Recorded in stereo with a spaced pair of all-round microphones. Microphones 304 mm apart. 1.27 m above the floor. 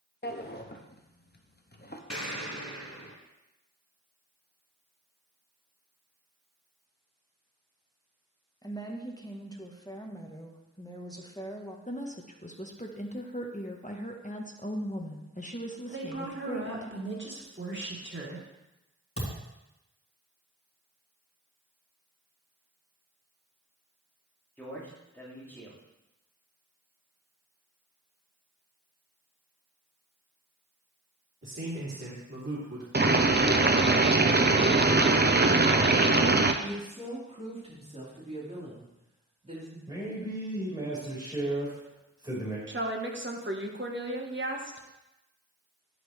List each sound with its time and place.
0.2 s a drawer: 35° left (ahead or behind), 0.8 m
2.1 s an explosion: 65° left (ahead or behind), 2 m
8.6 s a woman speaking: 15° left (ahead or behind), 1.0 m
11.9 s a woman speaking: 25° left (ahead or behind), 0.7 m
15.9 s a woman speaking: 40° right (ahead or behind), 1.8 m
19.2 s a thud: 50° left (ahead or behind), 3 m
24.6 s a man speaking: 5° left (ahead or behind), 2.5 m
31.4 s a man speaking: 60° right (ahead or behind), 2.5 m
32.9 s boiling: 35° right (ahead or behind), 0.6 m
36.6 s a woman speaking: 20° right (ahead or behind), 3.5 m
39.9 s a man speaking: 15° right (ahead or behind), 4.5 m
42.7 s a woman speaking: 40° right (ahead or behind), 1.1 m